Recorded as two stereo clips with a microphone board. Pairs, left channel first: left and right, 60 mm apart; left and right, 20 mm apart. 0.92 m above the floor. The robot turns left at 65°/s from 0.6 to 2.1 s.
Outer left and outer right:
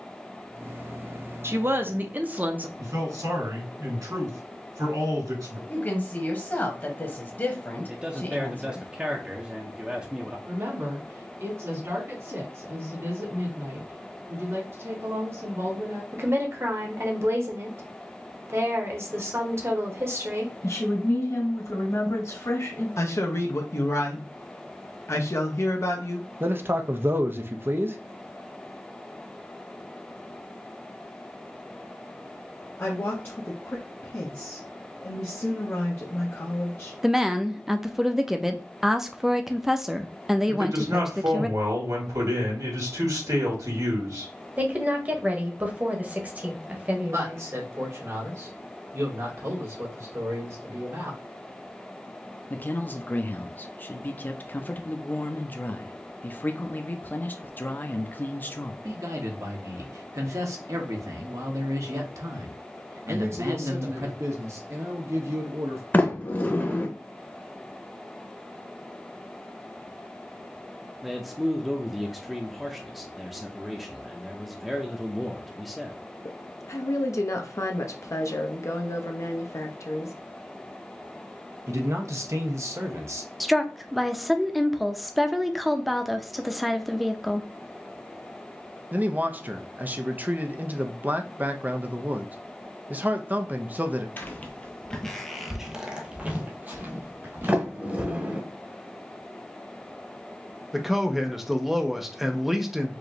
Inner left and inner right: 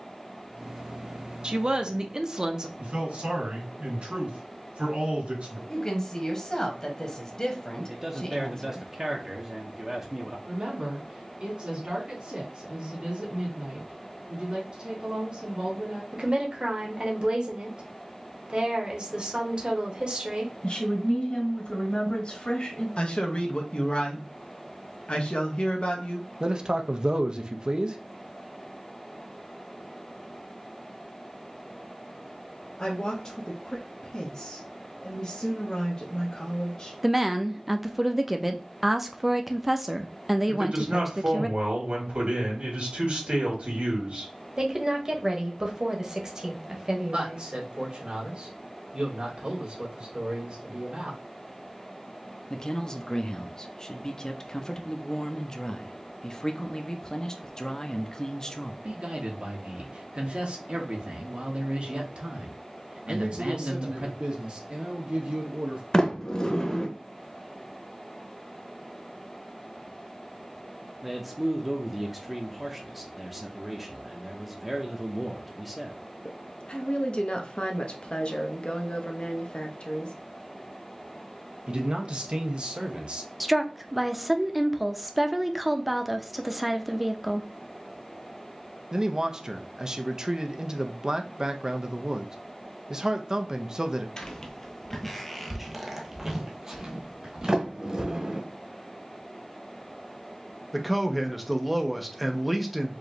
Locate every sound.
1.4 s a woman speaking: 95° right, 0.6 m; by 2.7 s 135° right, 0.6 m
2.8 s a man speaking: 75° right (ahead or behind), 3 m
5.7 s a woman speaking: 35° left (ahead or behind), 1.3 m
7.9 s a man speaking: 20° right (ahead or behind), 0.7 m
10.5 s a woman speaking: 50° right (ahead or behind), 2.5 m
16.1 s a woman speaking: 45° right (ahead or behind), 1.2 m
20.6 s a woman speaking: 55° left (ahead or behind), 1.9 m
23.0 s a man speaking: 50° left (ahead or behind), 1.1 m
26.4 s a man speaking: 40° right (ahead or behind), 0.6 m
32.8 s a woman speaking: 40° left (ahead or behind), 1.0 m
37.0 s a woman speaking: 5° right (ahead or behind), 0.5 m
40.5 s a man speaking: 75° right (ahead or behind), 2.5 m
44.6 s a woman speaking: 25° right (ahead or behind), 1.1 m
47.1 s a man speaking: 55° right (ahead or behind), 2 m
52.5 s a man speaking: 30° left (ahead or behind), 0.6 m
58.8 s a man speaking: 65° right (ahead or behind), 1.2 m
63.1 s a man speaking: 50° right (ahead or behind), 1.1 m
65.9 s a sliding door: 30° left (ahead or behind), 0.7 m
71.0 s a man speaking: centre (ahead or behind), 0.7 m
76.2 s a woman speaking: 55° left (ahead or behind), 0.8 m
81.7 s a man speaking: 55° right (ahead or behind), 0.9 m
83.4 s a woman speaking: centre (ahead or behind), 0.6 m
88.9 s a man speaking: 30° right (ahead or behind), 0.5 m
94.2 s footsteps: 35° left (ahead or behind), 1.0 m; by 98.1 s 45° right (ahead or behind), 1.8 m
97.5 s a sliding door: 25° right (ahead or behind), 1.0 m
100.7 s a man speaking: 5° right (ahead or behind), 0.8 m